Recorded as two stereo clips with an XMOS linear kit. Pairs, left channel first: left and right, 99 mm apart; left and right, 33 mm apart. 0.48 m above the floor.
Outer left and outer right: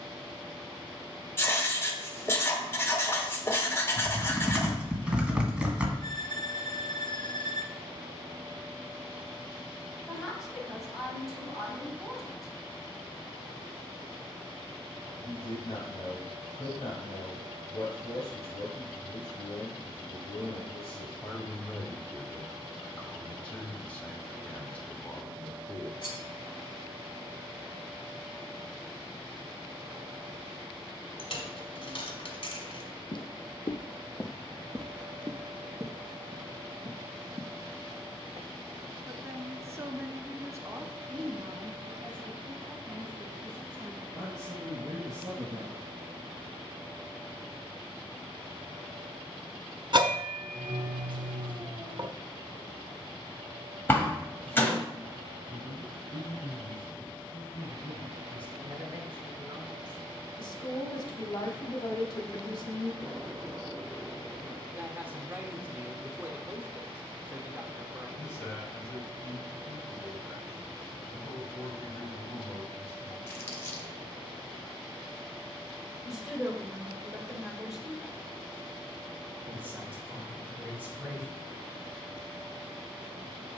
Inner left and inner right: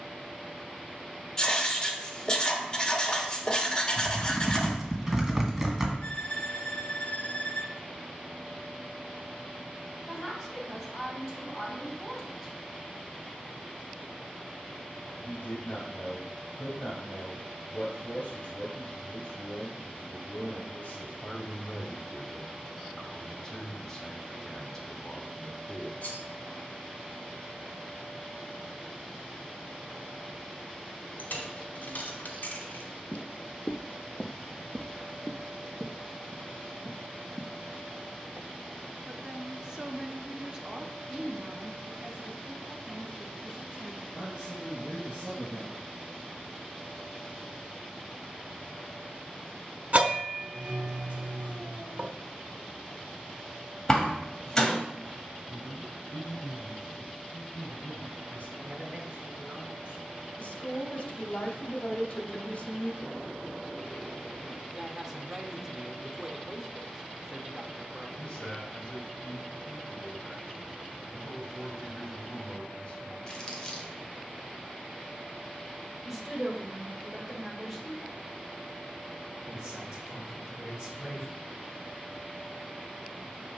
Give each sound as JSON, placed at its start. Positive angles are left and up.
{"t": 1.4, "sound": "writing", "side_deg": 25, "distance_m": 0.9}
{"t": 4.0, "sound": "typing on a keyboard", "side_deg": -10, "distance_m": 1.5}
{"t": 6.0, "sound": "a violin", "side_deg": 50, "distance_m": 1.1}
{"t": 10.1, "sound": "a woman speaking", "side_deg": 0, "distance_m": 3.0}
{"t": 15.2, "sound": "a man speaking", "side_deg": 60, "distance_m": 1.7}
{"t": 21.2, "sound": "a man speaking", "side_deg": 15, "distance_m": 1.5}
{"t": 26.0, "sound": "cutlery clinking", "side_deg": 50, "distance_m": 1.5}
{"t": 31.2, "sound": "a dropped coin", "side_deg": 65, "distance_m": 1.4}
{"t": 33.1, "sound": "footsteps", "side_deg": 60, "distance_m": 0.8}
{"t": 39.1, "sound": "a woman speaking", "side_deg": -30, "distance_m": 0.9}
{"t": 41.1, "sound": "a woman speaking", "side_deg": -50, "distance_m": 3.5}
{"t": 44.1, "sound": "a man speaking", "side_deg": -45, "distance_m": 3.5}
{"t": 49.9, "sound": "a bell", "side_deg": -50, "distance_m": 0.6}
{"t": 53.9, "sound": "a door slam", "side_deg": 20, "distance_m": 1.6}
{"t": 55.5, "sound": "a man speaking", "side_deg": 60, "distance_m": 3.0}
{"t": 58.6, "sound": "a woman speaking", "side_deg": -50, "distance_m": 2.5}
{"t": 60.4, "sound": "a woman speaking", "side_deg": 45, "distance_m": 1.2}
{"t": 63.0, "sound": "an explosion", "side_deg": 0, "distance_m": 0.8}
{"t": 64.7, "sound": "a man speaking", "side_deg": -20, "distance_m": 0.9}
{"t": 68.2, "sound": "a man speaking", "side_deg": 30, "distance_m": 3.0}
{"t": 73.3, "sound": "crumpling", "side_deg": 25, "distance_m": 1.4}
{"t": 76.0, "sound": "a woman speaking", "side_deg": -5, "distance_m": 1.9}
{"t": 79.5, "sound": "a man speaking", "side_deg": -20, "distance_m": 1.6}